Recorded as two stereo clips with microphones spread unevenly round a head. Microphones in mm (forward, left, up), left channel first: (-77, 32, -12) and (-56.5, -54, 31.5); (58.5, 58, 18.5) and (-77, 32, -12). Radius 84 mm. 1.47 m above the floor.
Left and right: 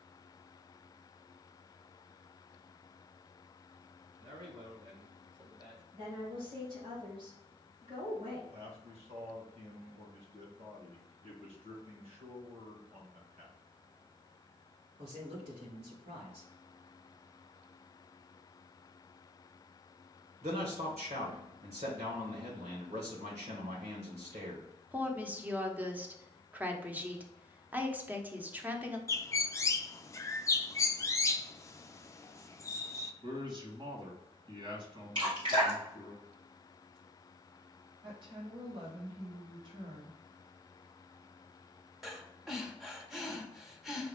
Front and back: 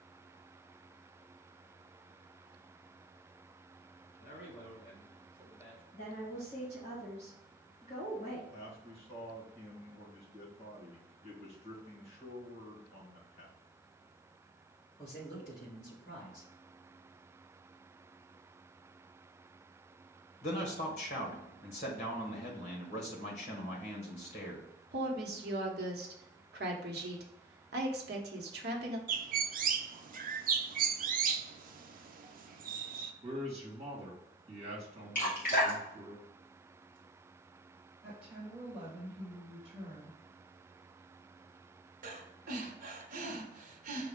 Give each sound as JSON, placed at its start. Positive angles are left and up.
{"t": 4.2, "sound": "a man speaking", "azimuth_deg": -40, "distance_m": 2.5}
{"t": 5.9, "sound": "a woman speaking", "azimuth_deg": -45, "distance_m": 1.9}
{"t": 8.5, "sound": "a man speaking", "azimuth_deg": -45, "distance_m": 1.7}
{"t": 15.0, "sound": "a man speaking", "azimuth_deg": -65, "distance_m": 2.5}
{"t": 20.4, "sound": "a man speaking", "azimuth_deg": -45, "distance_m": 1.3}
{"t": 24.9, "sound": "a woman speaking", "azimuth_deg": -150, "distance_m": 1.0}
{"t": 29.1, "sound": "a bird", "azimuth_deg": 165, "distance_m": 0.5}
{"t": 33.2, "sound": "a man speaking", "azimuth_deg": -100, "distance_m": 1.7}
{"t": 35.1, "sound": "dripping", "azimuth_deg": -35, "distance_m": 2.0}
{"t": 38.0, "sound": "a woman speaking", "azimuth_deg": -95, "distance_m": 1.7}
{"t": 42.0, "sound": "breathing", "azimuth_deg": -175, "distance_m": 1.0}